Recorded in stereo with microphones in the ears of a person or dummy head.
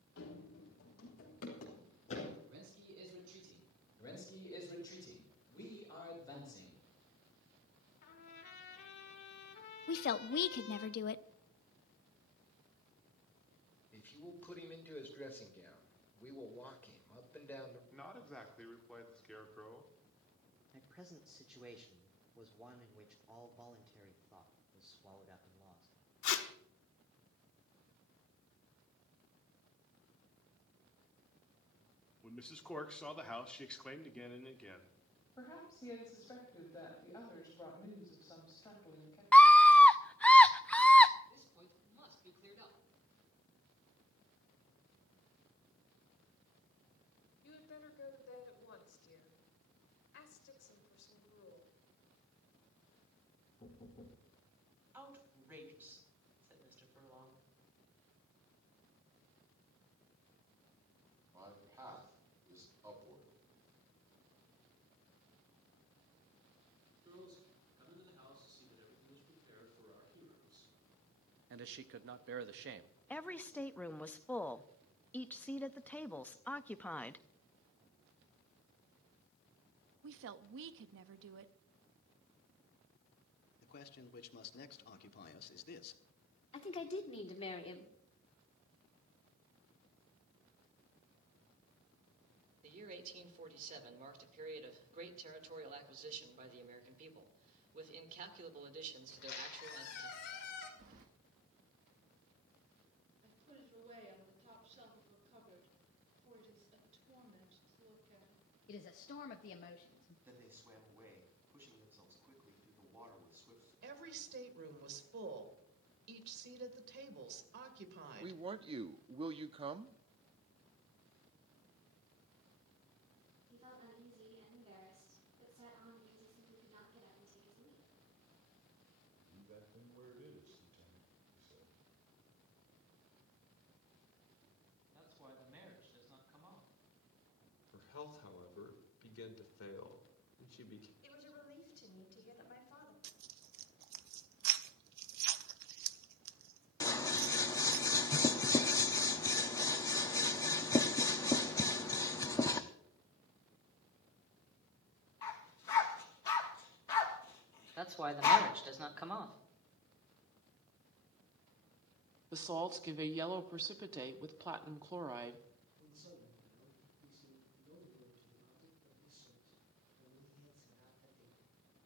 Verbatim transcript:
Kerensky is retreating. Kerensky is retreating. We are advancing. We felt we could never do it. If you will put him into his dressing gown, we will walk him up and down the... Not exactly, replied the Scarecrow. My present situation was one in which all voluntary thought was swallowed up and lost. When Missus Quark saw the house, she exclaimed again and again. Perhaps he had suspected that the others brought news of some startling catastrophe. This point must be cleared up. You had better go to bed at once, dear. Ask Dixon for some gruel. Outrageous, said Mister Furlong. My path is upward. Girls, come into the house to see that everything is prepared for our heroes. And as she could not bear the shame. Every stateroom was full, each seat at the tables occupied. We felt we could never do it. The question which must next occupy us is this. I think I did mean to marry him. The year eighteen forty-seven marked a period of great territorial acquisition by the American people, with incalculable additions to their actual entity. I put it away on the top shelf of a cupboard, for it is a torment to look at. It is a storm of the emotions. Then they swam away, pushing themselves quickly through the water with swift... Every stateroom was full, each seat at the tables occupied. We want you. Will you come? He felt uneasy and embarrassed, but sat on because he simply could not get up and take his leave. Leave that thing where it is, Lieutenant, he said. That's why the marriage does not come off. Her health, however, began to fail, and she became... It was a relief to me to hear that my father... That's why the marriage does not come off. The salts give a yellow precipitate with platinum chloride.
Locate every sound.
0.2 s running footsteps: 60° left (ahead or behind), 3.5 m; by 2.4 s 35° left (ahead or behind), 4 m
2.5 s a man speaking: 75° right (ahead or behind), 5 m
4.0 s a man speaking: 20° left (ahead or behind), 8 m
8.0 s a trumpet: 50° left (ahead or behind), 1.6 m
9.9 s a woman speaking: 55° left (ahead or behind), 0.6 m
13.9 s a man speaking: 10° left (ahead or behind), 2.5 m
17.9 s a man speaking: 5° left (ahead or behind), 1.4 m
20.7 s a man speaking: 10° right (ahead or behind), 1.4 m
26.2 s tape being pulled: 65° left (ahead or behind), 1.1 m
32.2 s a man speaking: 5° left (ahead or behind), 1.0 m
35.4 s a woman speaking: 15° left (ahead or behind), 3.5 m
39.3 s a scream: 10° left (ahead or behind), 0.5 m
41.3 s a man speaking: 15° right (ahead or behind), 6 m
47.4 s a woman speaking: 60° left (ahead or behind), 3 m
53.6 s knocking: 30° left (ahead or behind), 2.5 m
54.9 s a woman speaking: 10° right (ahead or behind), 5 m
61.3 s a man speaking: 15° right (ahead or behind), 4.5 m
67.0 s a man speaking: 25° right (ahead or behind), 6.5 m
71.5 s a man speaking: 55° right (ahead or behind), 0.8 m
73.1 s a woman speaking: 10° left (ahead or behind), 0.5 m
80.0 s a woman speaking: 65° right (ahead or behind), 0.6 m
83.6 s a man speaking: 50° left (ahead or behind), 1.4 m
86.5 s a woman speaking: 30° left (ahead or behind), 1.7 m
92.6 s a man speaking: 40° right (ahead or behind), 2.5 m
99.1 s a squeak: 60° left (ahead or behind), 3 m
100.8 s keys jangling: 45° right (ahead or behind), 1.6 m
103.2 s a woman speaking: 35° right (ahead or behind), 7 m
108.7 s a woman speaking: 45° left (ahead or behind), 0.9 m
110.2 s a man speaking: 15° right (ahead or behind), 4 m
113.8 s a woman speaking: 55° right (ahead or behind), 2 m
118.2 s a man speaking: 30° right (ahead or behind), 0.6 m
123.5 s a woman speaking: 30° right (ahead or behind), 6 m
129.2 s a man speaking: 55° right (ahead or behind), 1.9 m
134.9 s a man speaking: 10° right (ahead or behind), 4 m
137.7 s a man speaking: 75° left (ahead or behind), 2.5 m
141.0 s a woman speaking: 55° left (ahead or behind), 4.5 m
143.0 s tearing paper: 55° right (ahead or behind), 0.6 m
146.8 s scissors: 15° left (ahead or behind), 0.7 m
155.2 s a dog barking: 20° left (ahead or behind), 1.3 m
157.8 s a man speaking: 10° right (ahead or behind), 1.7 m
162.3 s a woman speaking: 15° right (ahead or behind), 1.1 m
165.8 s a man speaking: 45° right (ahead or behind), 7 m